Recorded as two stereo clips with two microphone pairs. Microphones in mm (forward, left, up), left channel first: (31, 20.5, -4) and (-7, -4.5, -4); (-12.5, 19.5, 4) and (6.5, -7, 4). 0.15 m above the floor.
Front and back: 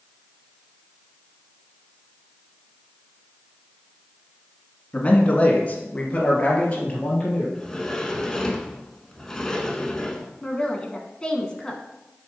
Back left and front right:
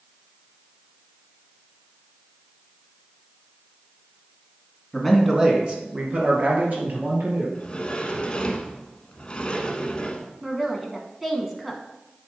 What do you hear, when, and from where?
4.9 s a man speaking: 45° left, 1.3 m; by 7.5 s 30° right, 3.5 m
7.5 s a sliding door: 100° left, 0.9 m
10.4 s a woman speaking: 25° left, 1.0 m